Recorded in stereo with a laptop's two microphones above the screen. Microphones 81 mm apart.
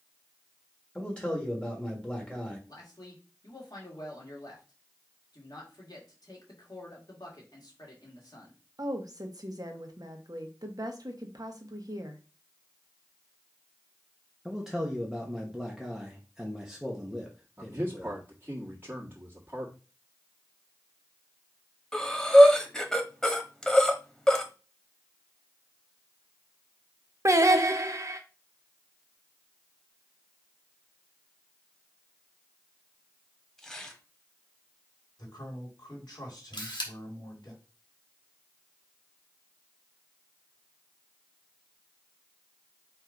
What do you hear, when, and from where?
0.9 s a man speaking: 15° left (ahead or behind), 1.4 m
2.7 s a man speaking: 60° left (ahead or behind), 1.8 m
8.8 s a woman speaking: 55° right (ahead or behind), 1.1 m
14.4 s a man speaking: 5° right (ahead or behind), 0.9 m
17.6 s a man speaking: 30° right (ahead or behind), 1.3 m
21.9 s breathing: 10° left (ahead or behind), 0.9 m
27.2 s singing: 40° right (ahead or behind), 0.7 m
33.6 s tearing paper: 5° left (ahead or behind), 1.1 m
35.2 s a man speaking: 65° left (ahead or behind), 2.5 m
36.5 s a camera shutter: 80° left, 1.3 m